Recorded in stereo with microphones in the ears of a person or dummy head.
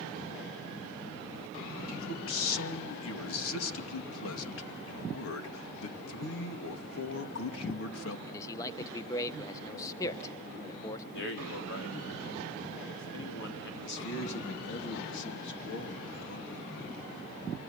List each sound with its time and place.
1.9 s a man speaking: 80° left, 2.5 m
8.3 s a man speaking: 20° left (ahead or behind), 1.1 m
11.1 s a man speaking: 60° left (ahead or behind), 3 m
13.8 s a man speaking: 70° left (ahead or behind), 3.5 m